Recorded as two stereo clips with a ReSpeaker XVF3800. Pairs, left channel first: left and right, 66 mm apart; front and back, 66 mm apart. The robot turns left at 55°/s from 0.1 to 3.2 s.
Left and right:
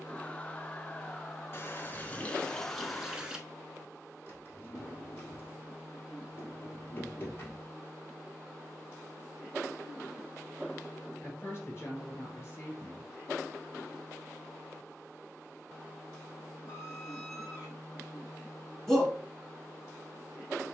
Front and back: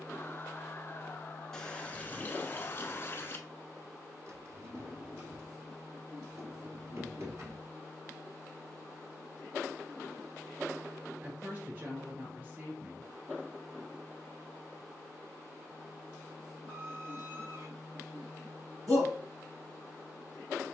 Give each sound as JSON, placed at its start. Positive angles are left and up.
{"t": 1.5, "sound": "a running tap", "azimuth_deg": 75, "distance_m": 0.9}
{"t": 4.3, "sound": "a drawer", "azimuth_deg": 140, "distance_m": 1.4}
{"t": 11.2, "sound": "a woman speaking", "azimuth_deg": 130, "distance_m": 2.5}
{"t": 16.7, "sound": "a squeak", "azimuth_deg": 140, "distance_m": 3.0}
{"t": 18.9, "sound": "a shout", "azimuth_deg": 170, "distance_m": 3.0}